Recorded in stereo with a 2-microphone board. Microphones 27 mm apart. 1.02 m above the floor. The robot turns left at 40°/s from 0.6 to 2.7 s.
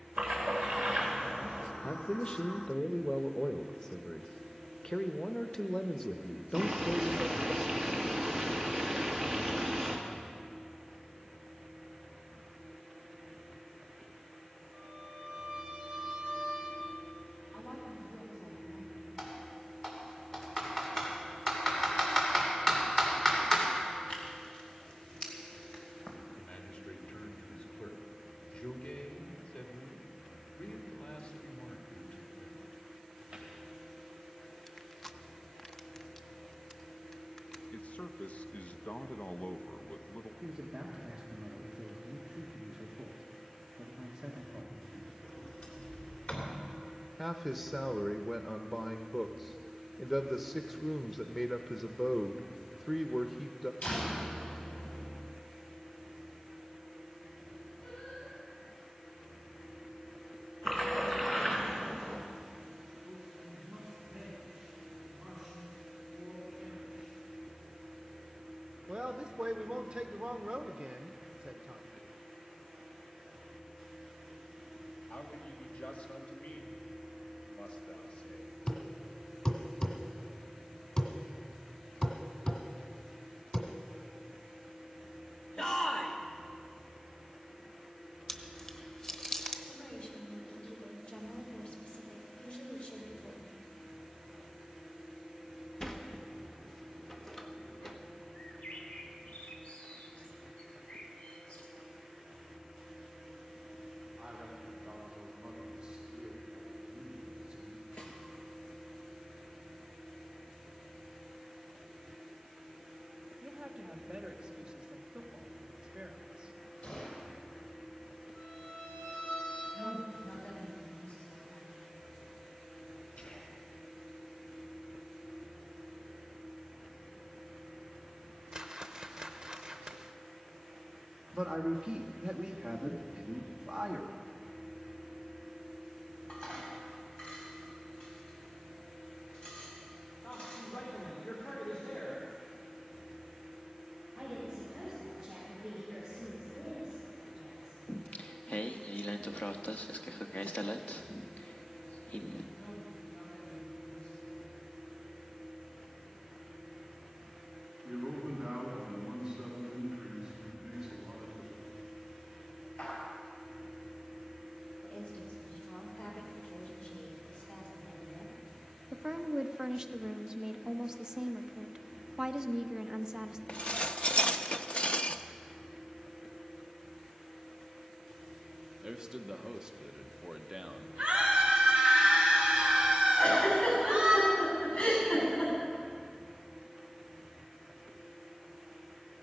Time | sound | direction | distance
0.2 | a splash | 80° right | 3 m
1.8 | a man speaking | 55° left | 0.7 m
6.5 | boiling | 10° right (ahead or behind) | 2 m
14.7 | a violin | 35° right (ahead or behind) | 5 m
17.5 | a woman speaking | 70° left (ahead or behind) | 3 m
19.2 | typing on a keyboard | 15° left (ahead or behind) | 3 m
24.1 | tearing paper | 40° left (ahead or behind) | 2.5 m
26.4 | a man speaking | 60° left (ahead or behind) | 1.9 m
33.3 | a cupboard door | 25° right (ahead or behind) | 4 m
34.7 | crushing | 15° left (ahead or behind) | 0.7 m
37.7 | a man speaking | 65° left (ahead or behind) | 0.7 m
40.4 | a man speaking | 30° right (ahead or behind) | 1.2 m
45.2 | a sliding door | 65° left (ahead or behind) | 3 m
47.2 | a man speaking | 10° left (ahead or behind) | 0.6 m
53.8 | a door slam | 75° left (ahead or behind) | 5.5 m
57.8 | singing | 65° left (ahead or behind) | 8 m
60.6 | a splash | 15° left (ahead or behind) | 3 m
63.0 | a man speaking | 10° right (ahead or behind) | 7 m
68.9 | a man speaking | 40° right (ahead or behind) | 0.6 m
75.1 | a man speaking | 75° left (ahead or behind) | 1.8 m
78.7 | a thud | 30° left (ahead or behind) | 1.6 m
85.6 | a shout | 30° left (ahead or behind) | 1.5 m
88.3 | chewing | 25° left (ahead or behind) | 1.0 m
89.7 | a woman speaking | 50° left (ahead or behind) | 3 m
95.8 | a sliding door | 20° left (ahead or behind) | 1.3 m
98.3 | a bird | 75° left (ahead or behind) | 1.6 m
104.2 | a man speaking | 30° right (ahead or behind) | 2.5 m
108.0 | a snare drum | 50° left (ahead or behind) | 3 m
113.4 | a woman speaking | 30° right (ahead or behind) | 1.6 m
116.8 | a gunshot | 70° left (ahead or behind) | 6.5 m
118.3 | a violin | 65° left (ahead or behind) | 8 m
119.7 | a woman speaking | 75° left (ahead or behind) | 6.5 m
123.2 | whispering | 55° left (ahead or behind) | 4.5 m
128.5 | a whoosh | 30° right (ahead or behind) | 0.8 m
131.3 | a man speaking | 30° right (ahead or behind) | 1.2 m
136.3 | dishes clattering | 45° left (ahead or behind) | 4 m
140.2 | a man speaking | 80° left | 2.5 m
144.2 | a woman speaking | centre (ahead or behind) | 6 m
147.9 | singing | 75° left (ahead or behind) | 0.8 m
152.5 | a woman speaking | 75° left (ahead or behind) | 7.5 m
157.8 | a man speaking | 20° right (ahead or behind) | 6 m
162.8 | a clap | 65° left (ahead or behind) | 5 m
164.8 | a woman speaking | 55° left (ahead or behind) | 4 m
168.9 | a woman speaking | 25° right (ahead or behind) | 0.9 m
173.5 | dishes clattering | 50° left (ahead or behind) | 0.6 m
178.8 | a man speaking | 25° right (ahead or behind) | 0.8 m
181.0 | a scream | 50° right (ahead or behind) | 3 m
183.2 | a giggle | 60° left (ahead or behind) | 8 m